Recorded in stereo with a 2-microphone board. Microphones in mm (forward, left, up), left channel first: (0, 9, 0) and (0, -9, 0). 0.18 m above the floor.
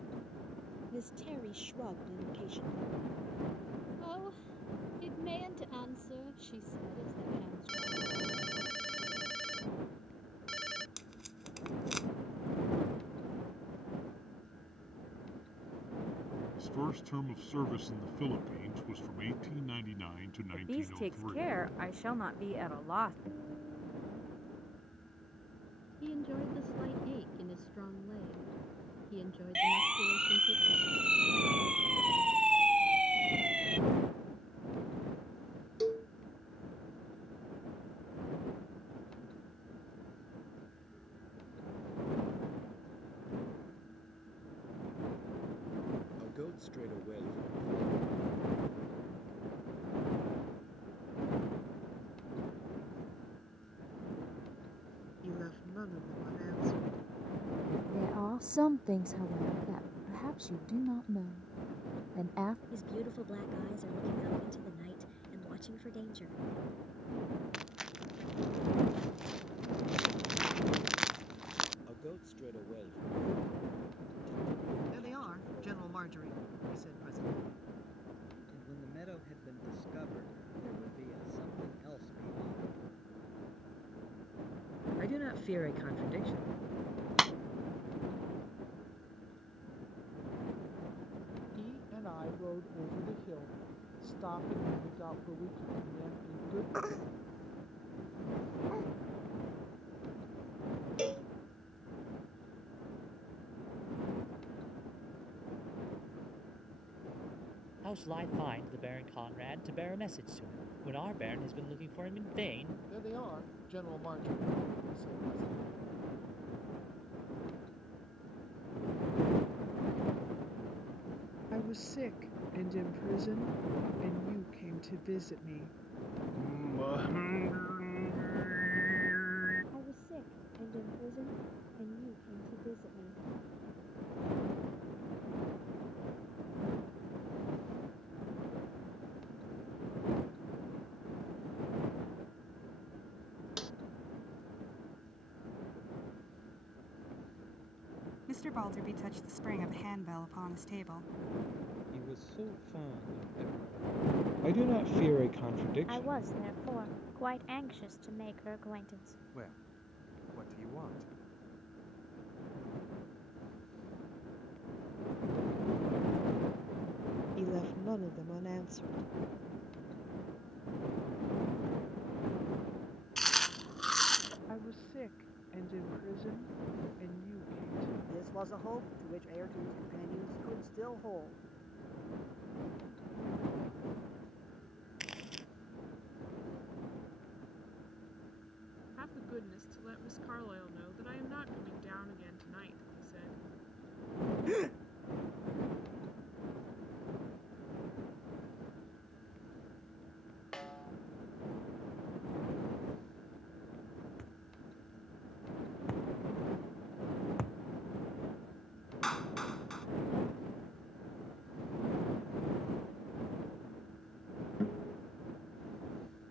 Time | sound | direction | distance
0.9 | a woman speaking | 50° right (ahead or behind) | ?
4.0 | a woman speaking | 40° left (ahead or behind) | ?
7.7 | a ringtone | 20° left (ahead or behind) | ?
11.0 | tape being pulled | 20° right (ahead or behind) | ?
16.6 | a man speaking | 20° right (ahead or behind) | ?
20.5 | a woman speaking | 50° right (ahead or behind) | ?
23.2 | a guitar | 70° right (ahead or behind) | ?
26.0 | a woman speaking | 55° left (ahead or behind) | ?
29.6 | a siren | 50° right (ahead or behind) | ?
35.8 | a cowbell | centre (ahead or behind) | ?
46.2 | a man speaking | 20° right (ahead or behind) | ?
55.2 | a woman speaking | 35° left (ahead or behind) | ?
57.9 | a woman speaking | 80° right | ?
62.7 | a woman speaking | 45° left (ahead or behind) | ?
67.5 | tearing paper | 40° right (ahead or behind) | ?
71.9 | a man speaking | 10° left (ahead or behind) | ?
74.9 | a man speaking | 20° right (ahead or behind) | ?
78.5 | a man speaking | centre (ahead or behind) | ?
85.0 | a man speaking | 30° left (ahead or behind) | ?
87.2 | a clap | 20° right (ahead or behind) | ?
91.6 | a woman speaking | 25° left (ahead or behind) | ?
96.7 | a baby crying | 35° right (ahead or behind) | ?
101.0 | a cowbell | 85° right | ?
107.8 | a man speaking | 50° right (ahead or behind) | ?
112.9 | a man speaking | 70° left (ahead or behind) | ?
121.5 | a woman speaking | centre (ahead or behind) | ?
126.4 | singing | 75° left (ahead or behind) | ?
129.7 | a woman speaking | 65° right (ahead or behind) | ?
143.6 | a snare drum | 25° right (ahead or behind) | ?
148.3 | a woman speaking | 15° right (ahead or behind) | ?
151.9 | a man speaking | 25° right (ahead or behind) | ?
154.4 | a man speaking | 25° right (ahead or behind) | ?
155.9 | a woman speaking | 20° right (ahead or behind) | ?
159.3 | a man speaking | 25° left (ahead or behind) | ?
167.4 | a woman speaking | 15° left (ahead or behind) | ?
173.2 | chewing | 15° left (ahead or behind) | ?
174.5 | a woman speaking | 85° left | ?
178.1 | a man speaking | 70° left (ahead or behind) | ?
185.0 | crumpling | 35° right (ahead or behind) | ?
189.0 | a woman speaking | 50° right (ahead or behind) | ?
194.5 | a gasp | 45° right (ahead or behind) | ?
200.5 | a snare drum | 35° left (ahead or behind) | ?
204.2 | a thud | 20° left (ahead or behind) | ?
209.0 | a clap | 35° left (ahead or behind) | ?
214.6 | a guitar | 30° left (ahead or behind) | ?